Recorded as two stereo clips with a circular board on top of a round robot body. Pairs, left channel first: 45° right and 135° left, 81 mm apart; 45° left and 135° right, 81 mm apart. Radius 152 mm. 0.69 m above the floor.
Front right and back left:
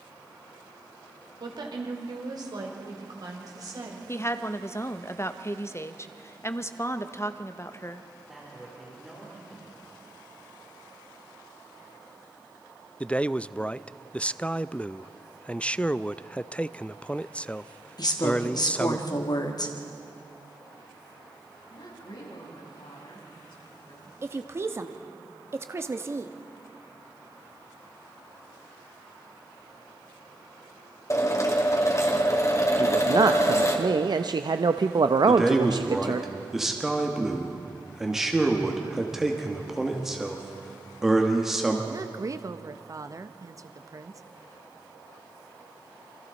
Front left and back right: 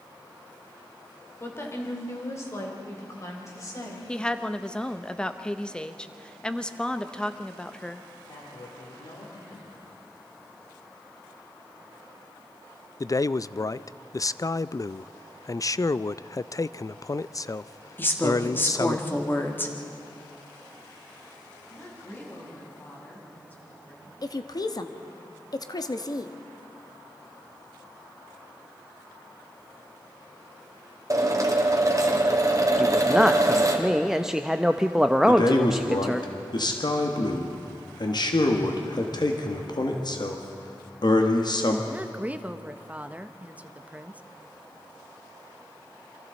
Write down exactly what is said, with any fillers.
What that interview was like, we declined to say. He had one of his own about Katie's age and was fond of talking about her. The day was bright, the sky blue, and Sherwood had taken upon itself he spoke early scornful summer. words. If you please him, it's Christmas Eve. She did not touch me, and she had no people of her own to whom she could turn. The sky blue, and Sherwood had taken upon itself early summer. Do not grieve over it, Father, answered the prince.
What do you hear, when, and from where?
1.4 s a woman speaking: 105° left, 2.5 m; by 4.0 s 95° left, 4 m
4.1 s a woman speaking: 25° right, 1.1 m
8.3 s a man speaking: 50° left, 3 m
13.0 s a man speaking: 25° left, 0.5 m
18.0 s a woman speaking: 20° right, 2 m
21.7 s a woman speaking: 20° right, 5 m
24.2 s a woman speaking: 80° left, 1.2 m
31.1 s a drill: 90° right, 2 m
32.8 s a man speaking: 140° left, 0.7 m
35.3 s a man speaking: 50° left, 1.7 m
41.9 s a woman speaking: 160° left, 1.0 m